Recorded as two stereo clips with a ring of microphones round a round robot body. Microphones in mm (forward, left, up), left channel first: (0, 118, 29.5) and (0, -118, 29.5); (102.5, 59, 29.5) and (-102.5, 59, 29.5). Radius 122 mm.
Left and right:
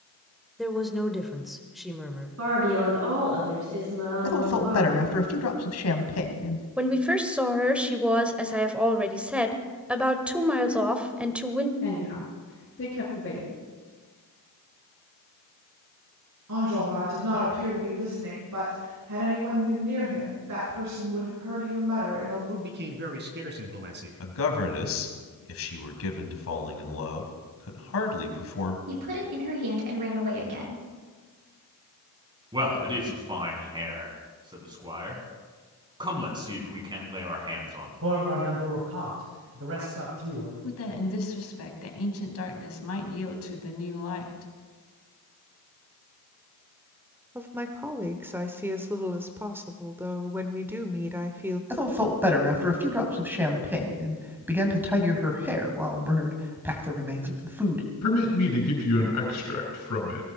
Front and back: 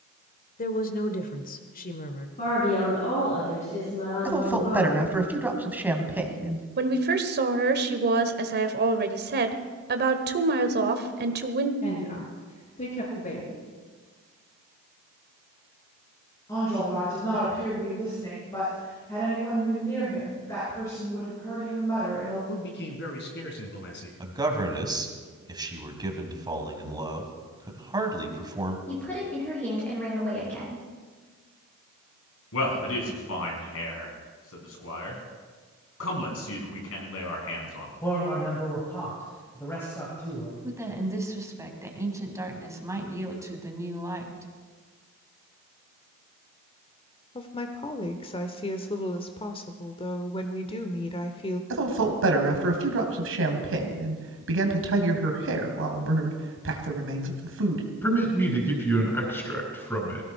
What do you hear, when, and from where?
0.6 s a woman speaking: straight ahead, 1.3 m
2.4 s a woman speaking: 60° right, 4 m
4.2 s a man speaking: 100° left, 2.5 m
6.8 s a woman speaking: 175° right, 1.4 m
11.8 s a woman speaking: 40° left, 6 m
16.5 s a woman speaking: 75° right, 6.5 m
22.5 s a man speaking: 45° right, 3.5 m
24.2 s a man speaking: 110° left, 3 m
28.9 s a woman speaking: 85° right, 6 m
32.5 s a man speaking: 20° right, 4.5 m
38.0 s a man speaking: 80° right, 3 m
40.6 s a woman speaking: 105° left, 3 m
47.4 s a woman speaking: 20° right, 0.9 m
51.7 s a man speaking: 170° right, 2.5 m
58.0 s a man speaking: 80° left, 4.5 m